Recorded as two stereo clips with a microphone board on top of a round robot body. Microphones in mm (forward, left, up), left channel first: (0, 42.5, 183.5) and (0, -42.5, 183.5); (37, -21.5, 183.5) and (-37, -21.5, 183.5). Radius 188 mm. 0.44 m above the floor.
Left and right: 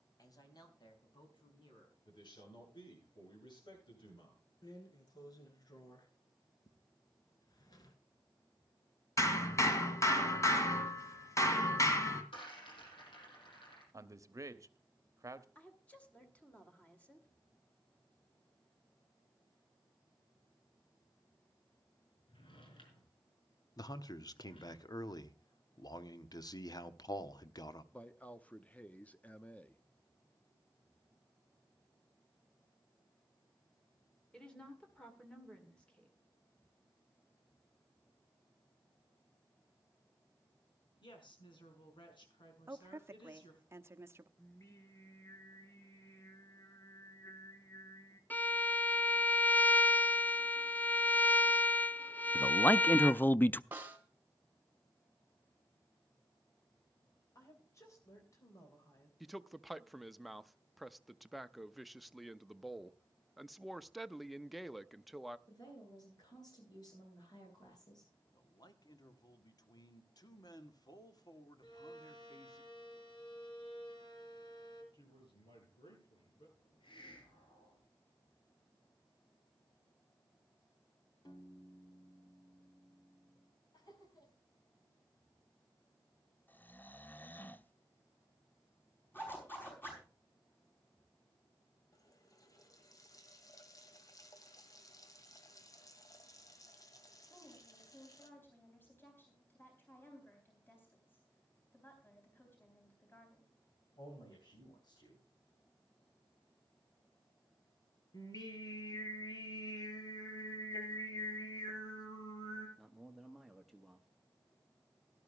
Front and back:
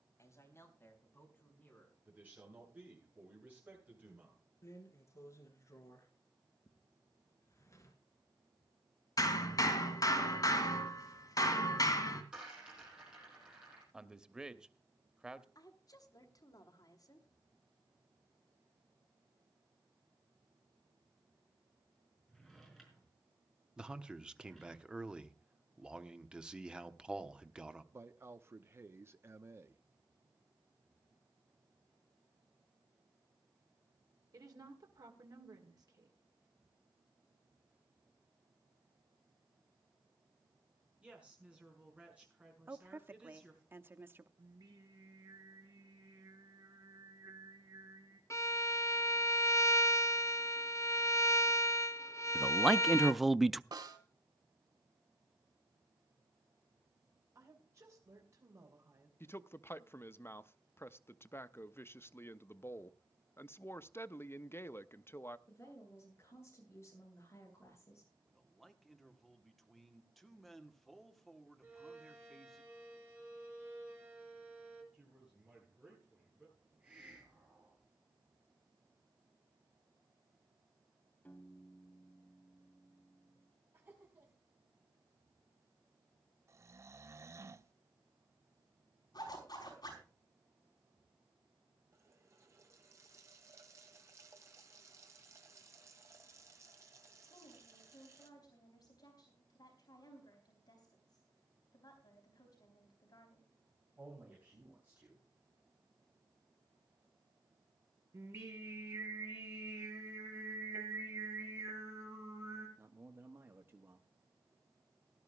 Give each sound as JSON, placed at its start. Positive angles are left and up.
{"t": 0.2, "sound": "a man speaking", "azimuth_deg": 50, "distance_m": 3.5}
{"t": 2.0, "sound": "a man speaking", "azimuth_deg": 115, "distance_m": 9.0}
{"t": 4.6, "sound": "a drawer", "azimuth_deg": 50, "distance_m": 2.0}
{"t": 9.2, "sound": "hammering", "azimuth_deg": 35, "distance_m": 2.5}
{"t": 12.3, "sound": "a rattle", "azimuth_deg": 100, "distance_m": 7.0}
{"t": 13.9, "sound": "a man speaking", "azimuth_deg": -105, "distance_m": 1.4}
{"t": 15.6, "sound": "a woman speaking", "azimuth_deg": 20, "distance_m": 2.5}
{"t": 22.3, "sound": "a drawer", "azimuth_deg": 90, "distance_m": 5.0}
{"t": 23.8, "sound": "a man speaking", "azimuth_deg": 105, "distance_m": 1.3}
{"t": 27.9, "sound": "a man speaking", "azimuth_deg": 150, "distance_m": 0.9}
{"t": 34.3, "sound": "a woman speaking", "azimuth_deg": 165, "distance_m": 2.0}
{"t": 41.0, "sound": "a woman speaking", "azimuth_deg": 105, "distance_m": 5.5}
{"t": 42.7, "sound": "a woman speaking", "azimuth_deg": -135, "distance_m": 1.1}
{"t": 44.4, "sound": "singing", "azimuth_deg": 145, "distance_m": 1.4}
{"t": 48.3, "sound": "a violin", "azimuth_deg": 25, "distance_m": 0.7}
{"t": 52.4, "sound": "a man speaking", "azimuth_deg": 95, "distance_m": 0.7}
{"t": 53.7, "sound": "a snare drum", "azimuth_deg": -160, "distance_m": 3.0}
{"t": 57.4, "sound": "a woman speaking", "azimuth_deg": 135, "distance_m": 3.0}
{"t": 59.2, "sound": "a man speaking", "azimuth_deg": 0, "distance_m": 0.8}
{"t": 65.5, "sound": "a woman speaking", "azimuth_deg": 55, "distance_m": 9.5}
{"t": 68.2, "sound": "a man speaking", "azimuth_deg": 90, "distance_m": 2.0}
{"t": 71.6, "sound": "a violin", "azimuth_deg": 115, "distance_m": 3.5}
{"t": 74.9, "sound": "a man speaking", "azimuth_deg": 100, "distance_m": 9.0}
{"t": 76.6, "sound": "a hiss", "azimuth_deg": 105, "distance_m": 5.5}
{"t": 81.2, "sound": "a piano", "azimuth_deg": 65, "distance_m": 2.0}
{"t": 83.7, "sound": "laughter", "azimuth_deg": 125, "distance_m": 4.0}
{"t": 86.5, "sound": "snoring", "azimuth_deg": 150, "distance_m": 0.8}
{"t": 89.1, "sound": "a zipper", "azimuth_deg": 25, "distance_m": 5.5}
{"t": 91.9, "sound": "a running tap", "azimuth_deg": 135, "distance_m": 2.0}
{"t": 97.3, "sound": "a woman speaking", "azimuth_deg": 25, "distance_m": 4.0}
{"t": 104.0, "sound": "a man speaking", "azimuth_deg": 115, "distance_m": 5.5}
{"t": 108.1, "sound": "singing", "azimuth_deg": 130, "distance_m": 4.5}
{"t": 112.8, "sound": "a man speaking", "azimuth_deg": 175, "distance_m": 1.5}